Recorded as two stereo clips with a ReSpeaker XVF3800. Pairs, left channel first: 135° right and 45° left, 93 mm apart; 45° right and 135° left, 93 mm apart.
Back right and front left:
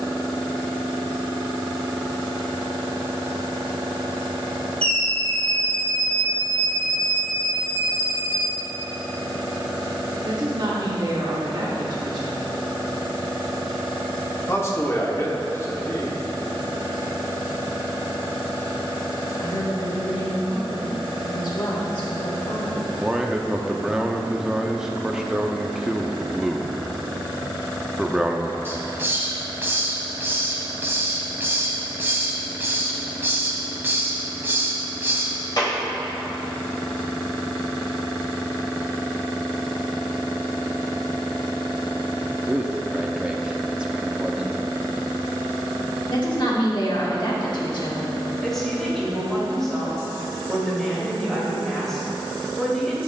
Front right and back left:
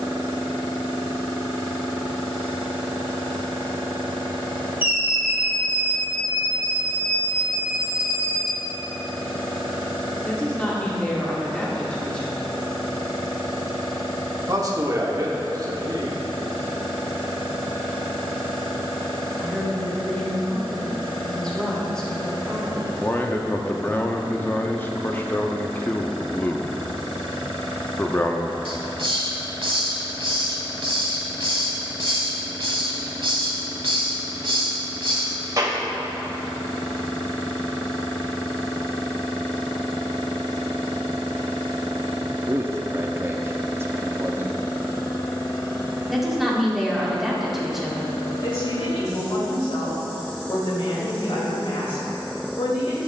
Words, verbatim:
does not mean they are unadapted to each other. That's the way I get it, said he. Why had not the brown of his eyes crushed down and killed the blue? For brown Ruth, cried Drake, springing toward them. That does not mean they are unadapted to each other. Is he the evil one himself, or the man in the iron mask, or the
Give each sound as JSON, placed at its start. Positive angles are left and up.
{"t": 4.8, "sound": "a scream", "azimuth_deg": 170, "distance_m": 0.7}
{"t": 10.2, "sound": "a woman speaking", "azimuth_deg": 30, "distance_m": 1.1}
{"t": 14.5, "sound": "a man speaking", "azimuth_deg": 170, "distance_m": 1.1}
{"t": 19.4, "sound": "a woman speaking", "azimuth_deg": -125, "distance_m": 1.8}
{"t": 23.0, "sound": "a man speaking", "azimuth_deg": -30, "distance_m": 0.6}
{"t": 28.6, "sound": "a hiss", "azimuth_deg": 110, "distance_m": 1.1}
{"t": 35.6, "sound": "a clap", "azimuth_deg": -175, "distance_m": 2.0}
{"t": 42.5, "sound": "a man speaking", "azimuth_deg": 115, "distance_m": 0.6}
{"t": 46.1, "sound": "a woman speaking", "azimuth_deg": -140, "distance_m": 1.5}
{"t": 48.4, "sound": "a woman speaking", "azimuth_deg": -50, "distance_m": 2.5}